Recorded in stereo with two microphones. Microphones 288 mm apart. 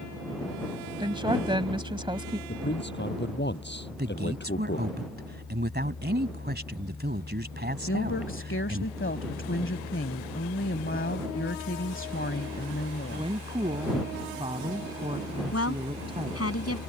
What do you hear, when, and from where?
1.0 s a woman speaking: 15° right (ahead or behind)
2.5 s a man speaking: 40° left (ahead or behind)
3.9 s a man speaking: 35° right (ahead or behind)
7.9 s a woman speaking: 45° left (ahead or behind)
13.1 s a woman speaking: 20° right (ahead or behind)
15.5 s a woman speaking: 60° left (ahead or behind)